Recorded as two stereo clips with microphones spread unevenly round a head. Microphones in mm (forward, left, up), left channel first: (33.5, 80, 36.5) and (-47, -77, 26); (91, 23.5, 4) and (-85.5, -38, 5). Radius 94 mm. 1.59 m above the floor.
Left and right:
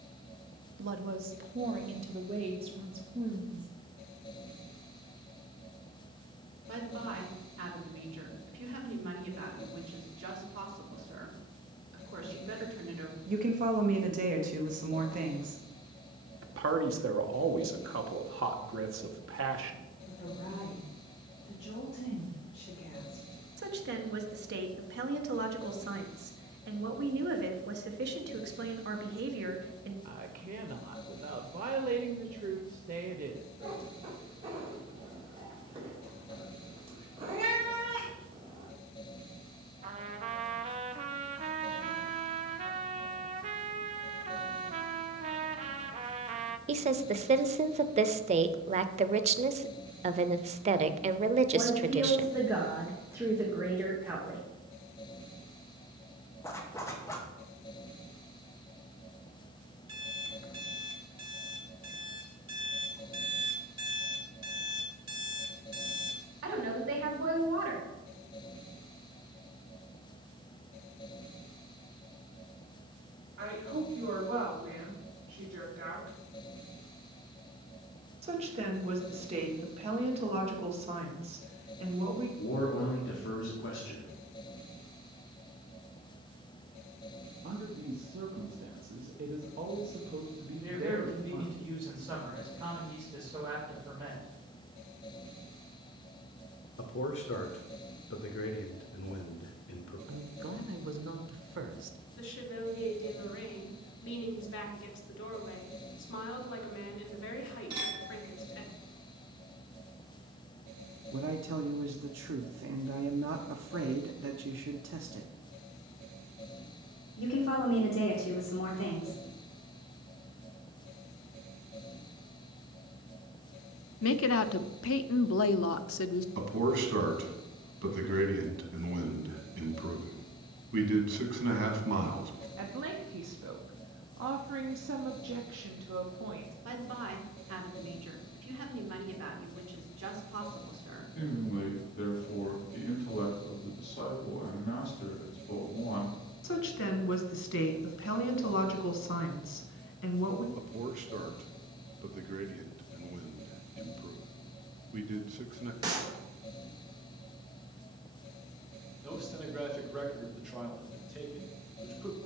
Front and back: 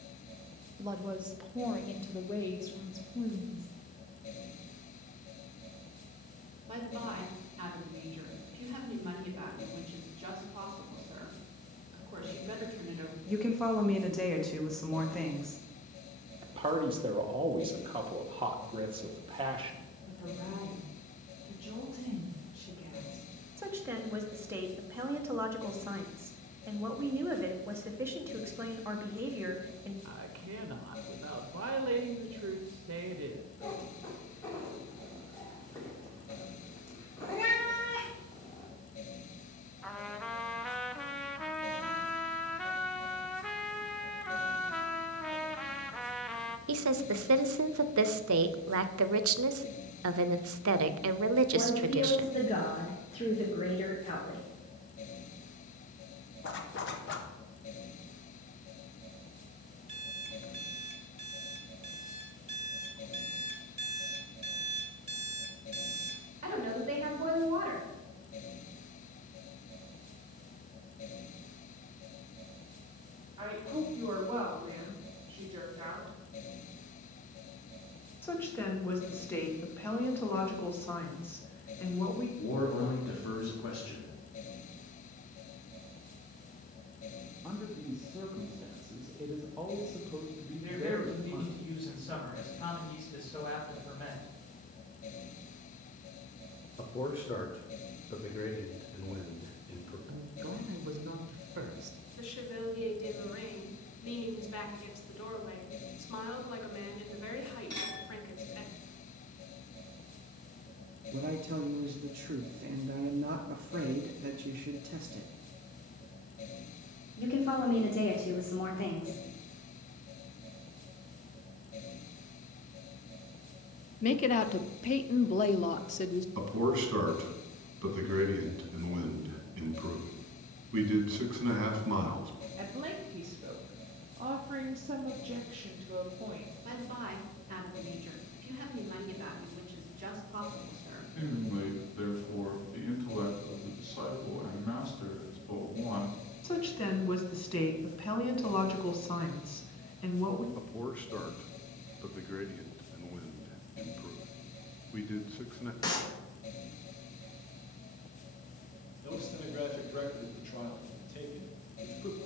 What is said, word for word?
Blood was pouring into the waves from his wounds. But I, added the Major, if you have any money about you, which is just possible, sir, of course, you'd better turn it over. You can follow me in a day or two with some more things. At parties, there are always a couple of hot breaths of passion. But the riding, the jolting, she gasped. Such then was the state of paleontological science, and what we knew of it was sufficient to explain our behavior in... I cannot, without violating the truth, say it is. He says the citizens of this state lack the richness of an aesthetic and religious One tradition. One feels the God through the greater outlet. I don't know that they have boiling water. I hope you are well, ma'am, she jerked out. Such then was the state of paleontological science, and what we... War only defers a question. Under these circumstances, it is always supposed to be... They're very convenient to use in summer, as common yeast is so apt to ferment. A poor start, but the gradient and wind improved. I'm glad I was not the first. The Chevalier de Lorraine, leaning his back against the doorway, smiled like a man in the very height of the Frankenstein. What I tell you is the truth, and I am not afraid that you should test it. You can follow me in a day or two with some more things. Make it out to Peyton Blaylock, said Mister A poor start, but the gradient and wind improving. We did six and a half miles. At length he spoke, offering some objection to a point. By the by, added the Major, if you have any money about you, which is just possible, sir. Seemingly, therefore, the intellect of the disciple and master is but one. Such then was the state of paleontological science, and what we... A poor start, but the gradient and wind improved. We did six and a half. No stenographic record of the trial had been taken, which proved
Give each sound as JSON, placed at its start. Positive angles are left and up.
{"t": 0.8, "sound": "a woman speaking", "azimuth_deg": -95, "distance_m": 0.8}
{"t": 6.7, "sound": "a woman speaking", "azimuth_deg": -100, "distance_m": 2.5}
{"t": 13.3, "sound": "a woman speaking", "azimuth_deg": -70, "distance_m": 0.9}
{"t": 16.4, "sound": "a man speaking", "azimuth_deg": -100, "distance_m": 1.0}
{"t": 20.1, "sound": "a woman speaking", "azimuth_deg": 10, "distance_m": 3.5}
{"t": 23.6, "sound": "a woman speaking", "azimuth_deg": -85, "distance_m": 1.2}
{"t": 30.1, "sound": "a woman speaking", "azimuth_deg": -165, "distance_m": 0.7}
{"t": 33.6, "sound": "a cat meowing", "azimuth_deg": -55, "distance_m": 2.5}
{"t": 39.8, "sound": "a trumpet", "azimuth_deg": -70, "distance_m": 0.5}
{"t": 46.7, "sound": "a woman speaking", "azimuth_deg": -170, "distance_m": 0.6}
{"t": 51.5, "sound": "a woman speaking", "azimuth_deg": -40, "distance_m": 1.3}
{"t": 56.4, "sound": "a zipper", "azimuth_deg": -10, "distance_m": 1.1}
{"t": 59.9, "sound": "an alarm clock", "azimuth_deg": -170, "distance_m": 1.2}
{"t": 66.4, "sound": "a woman speaking", "azimuth_deg": -110, "distance_m": 3.0}
{"t": 73.4, "sound": "a woman speaking", "azimuth_deg": -90, "distance_m": 3.5}
{"t": 78.2, "sound": "a woman speaking", "azimuth_deg": -60, "distance_m": 1.7}
{"t": 82.4, "sound": "a man speaking", "azimuth_deg": 40, "distance_m": 1.5}
{"t": 87.4, "sound": "a man speaking", "azimuth_deg": -75, "distance_m": 1.0}
{"t": 90.6, "sound": "a man speaking", "azimuth_deg": -50, "distance_m": 4.5}
{"t": 96.8, "sound": "a man speaking", "azimuth_deg": 80, "distance_m": 0.8}
{"t": 100.1, "sound": "a man speaking", "azimuth_deg": -135, "distance_m": 1.1}
{"t": 102.2, "sound": "a woman speaking", "azimuth_deg": 40, "distance_m": 1.8}
{"t": 107.7, "sound": "a clink", "azimuth_deg": -50, "distance_m": 5.0}
{"t": 111.1, "sound": "a man speaking", "azimuth_deg": -130, "distance_m": 0.6}
{"t": 117.2, "sound": "a woman speaking", "azimuth_deg": 60, "distance_m": 1.1}
{"t": 124.0, "sound": "a woman speaking", "azimuth_deg": 75, "distance_m": 0.5}
{"t": 126.3, "sound": "a man speaking", "azimuth_deg": -135, "distance_m": 1.7}
{"t": 132.6, "sound": "a woman speaking", "azimuth_deg": -105, "distance_m": 0.8}
{"t": 136.6, "sound": "a woman speaking", "azimuth_deg": -115, "distance_m": 1.8}
{"t": 141.2, "sound": "a man speaking", "azimuth_deg": 25, "distance_m": 2.5}
{"t": 146.4, "sound": "a woman speaking", "azimuth_deg": 85, "distance_m": 1.3}
{"t": 150.6, "sound": "a man speaking", "azimuth_deg": -65, "distance_m": 0.6}
{"t": 155.8, "sound": "a clap", "azimuth_deg": -50, "distance_m": 1.4}
{"t": 159.0, "sound": "a man speaking", "azimuth_deg": -30, "distance_m": 2.0}